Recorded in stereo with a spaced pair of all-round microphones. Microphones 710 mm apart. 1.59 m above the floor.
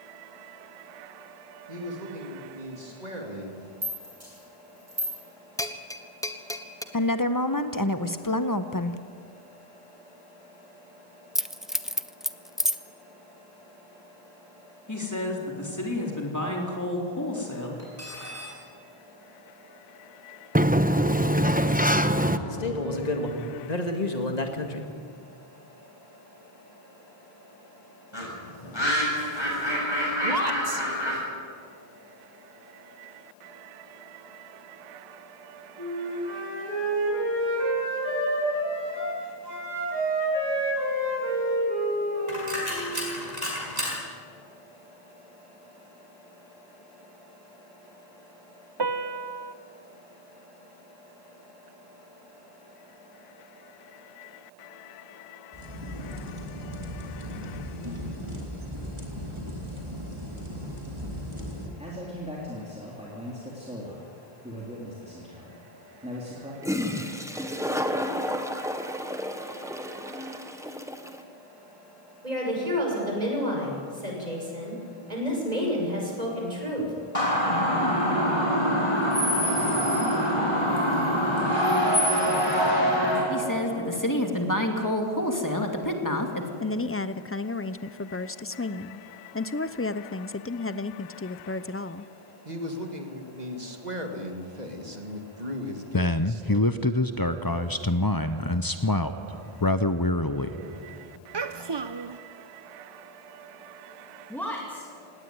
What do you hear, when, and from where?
1.7 s a man speaking: 70° right (ahead or behind), 2.5 m
3.8 s a rattle: 50° right (ahead or behind), 7 m
5.6 s a bell: 5° left (ahead or behind), 1.1 m
6.9 s a woman speaking: 30° left (ahead or behind), 0.9 m
11.3 s keys jangling: centre (ahead or behind), 0.5 m
14.9 s a woman speaking: 25° left (ahead or behind), 4 m
17.8 s cutlery clinking: 20° right (ahead or behind), 9 m
20.6 s a sliding door: 10° right (ahead or behind), 0.7 m
22.5 s a man speaking: 70° left (ahead or behind), 2.5 m
28.1 s a bird: 40° left (ahead or behind), 7.5 m
30.2 s a woman speaking: 70° right (ahead or behind), 3 m
35.8 s a flute: 75° right (ahead or behind), 6.5 m
42.3 s a dropped coin: 65° right (ahead or behind), 6 m
48.8 s a piano: 35° right (ahead or behind), 0.7 m
55.5 s a crack: 45° right (ahead or behind), 3 m
61.8 s a man speaking: 10° right (ahead or behind), 3.5 m
66.6 s a toilet flushing: 5° right (ahead or behind), 1.3 m
72.2 s a woman speaking: 70° right (ahead or behind), 6 m
77.2 s a siren: 50° left (ahead or behind), 4 m; by 83.2 s 40° left (ahead or behind), 7.5 m
83.3 s a woman speaking: 25° left (ahead or behind), 2.5 m
86.6 s a woman speaking: 20° left (ahead or behind), 0.7 m
92.5 s a man speaking: 75° right (ahead or behind), 2.5 m
95.9 s a man speaking: 35° left (ahead or behind), 0.6 m
101.3 s a child speaking: 40° right (ahead or behind), 0.6 m
104.3 s a woman speaking: 5° left (ahead or behind), 2.5 m